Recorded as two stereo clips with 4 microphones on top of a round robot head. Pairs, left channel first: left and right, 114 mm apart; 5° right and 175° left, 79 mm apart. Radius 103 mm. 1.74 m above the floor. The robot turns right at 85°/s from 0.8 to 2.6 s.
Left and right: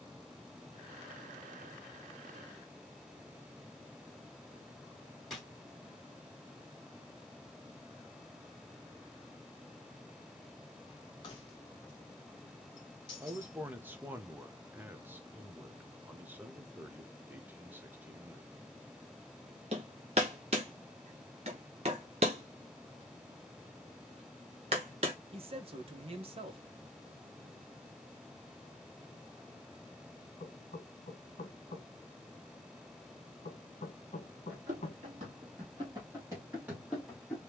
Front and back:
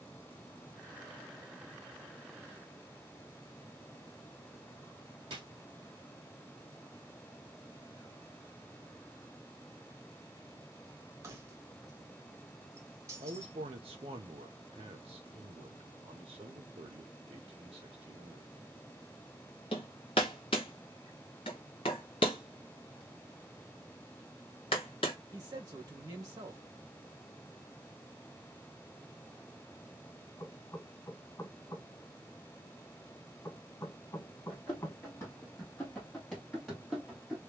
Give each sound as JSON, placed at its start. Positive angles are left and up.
{"t": 5.3, "sound": "a drawer", "azimuth_deg": 175, "distance_m": 2.0}
{"t": 11.2, "sound": "keys jangling", "azimuth_deg": 135, "distance_m": 1.2}
{"t": 13.2, "sound": "a man speaking", "azimuth_deg": -165, "distance_m": 0.9}
{"t": 19.7, "sound": "hammering", "azimuth_deg": -40, "distance_m": 0.6}
{"t": 25.3, "sound": "a man speaking", "azimuth_deg": -130, "distance_m": 1.1}
{"t": 30.4, "sound": "knocking", "azimuth_deg": 45, "distance_m": 1.5}
{"t": 34.5, "sound": "running footsteps", "azimuth_deg": -70, "distance_m": 2.0}